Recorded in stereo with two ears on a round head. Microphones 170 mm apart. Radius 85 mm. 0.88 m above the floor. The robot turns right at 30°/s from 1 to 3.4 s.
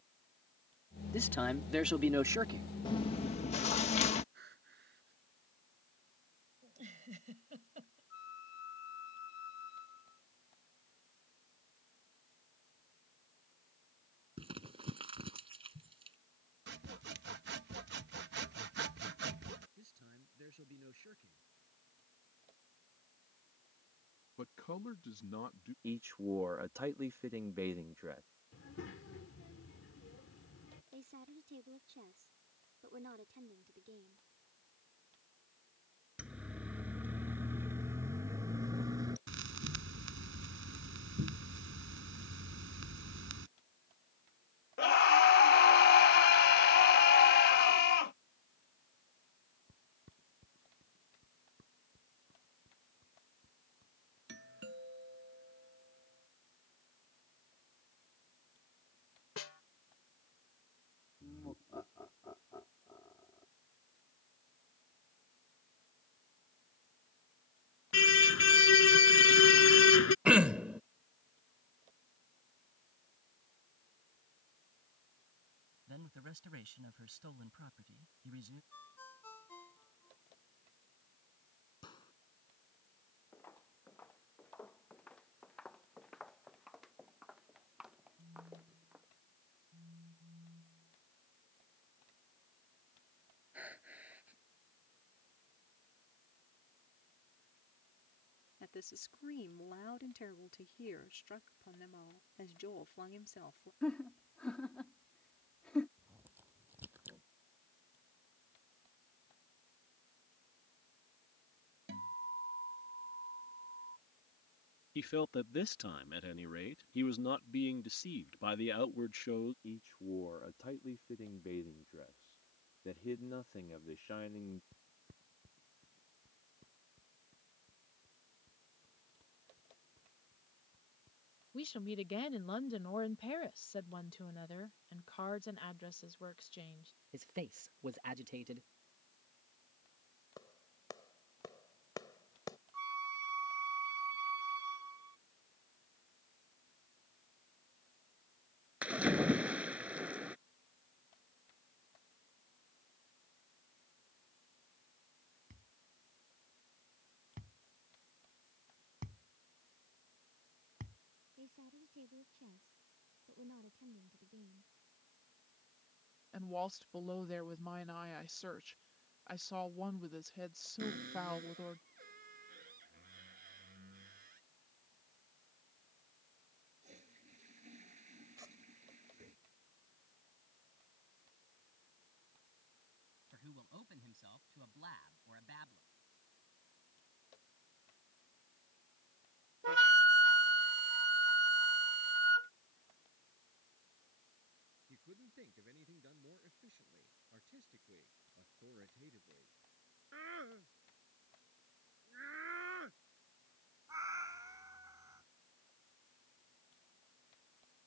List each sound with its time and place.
1.1 s a man speaking: 165° left; by 2.7 s 150° right
2.9 s chewing: 25° left (ahead or behind); by 4.2 s 35° left (ahead or behind)
4.3 s breathing: 55° right (ahead or behind)
6.6 s a giggle: 40° right (ahead or behind)
8.1 s a flute: 70° left (ahead or behind)
14.4 s crumpling: 30° right (ahead or behind)
16.7 s sawing: 60° right (ahead or behind)
19.8 s a man speaking: 85° right
24.4 s a man speaking: 65° left (ahead or behind)
25.8 s a man speaking: 15° right (ahead or behind)
28.5 s a child speaking: 75° left (ahead or behind)
30.9 s a woman speaking: 55° right (ahead or behind)
36.2 s a siren: 5° right (ahead or behind); by 39.2 s 20° right (ahead or behind)
39.3 s a thud: 70° right (ahead or behind)
44.8 s a scream: 55° left (ahead or behind)
49.7 s footsteps: 70° right (ahead or behind); by 54.2 s 60° right (ahead or behind)
54.3 s a doorbell: 60° right (ahead or behind)
59.4 s a snare drum: 75° left (ahead or behind)
61.2 s laughter: 15° left (ahead or behind)
67.9 s a car horn: 85° left
70.2 s throat clearing: 5° right (ahead or behind)
75.9 s a man speaking: 85° right
78.7 s a ringtone: 10° left (ahead or behind)
81.8 s a gunshot: 25° left (ahead or behind)
83.3 s footsteps: 10° left (ahead or behind); by 89.0 s 10° right (ahead or behind)
88.2 s a phone buzzing: 70° right (ahead or behind)
93.5 s breathing: 10° right (ahead or behind)
98.6 s a woman speaking: 50° left (ahead or behind)
103.8 s laughter: 5° left (ahead or behind)
106.0 s a crack: 10° right (ahead or behind)
111.9 s a guitar: 65° right (ahead or behind)
115.0 s a man speaking: 55° left (ahead or behind)
119.6 s a man speaking: 35° left (ahead or behind)
124.7 s footsteps: 50° right (ahead or behind); by 131.2 s 25° right (ahead or behind)
131.5 s a woman speaking: 30° left (ahead or behind)
137.1 s a man speaking: 45° right (ahead or behind)
140.4 s a clap: 20° left (ahead or behind)
142.7 s a flute: 90° right
148.8 s a splash: 5° right (ahead or behind)
155.5 s a thud: 45° right (ahead or behind)
161.4 s a woman speaking: 80° right
166.3 s a woman speaking: centre (ahead or behind)
170.8 s a cupboard door: 50° right (ahead or behind)
176.8 s a toilet flushing: 40° right (ahead or behind)
178.4 s tearing paper: 20° right (ahead or behind)
183.3 s a man speaking: 75° right (ahead or behind)
189.6 s a flute: 65° right (ahead or behind)
194.9 s a man speaking: 65° right (ahead or behind)
200.1 s a scream: 75° right (ahead or behind)
203.9 s a cat meowing: 15° right (ahead or behind)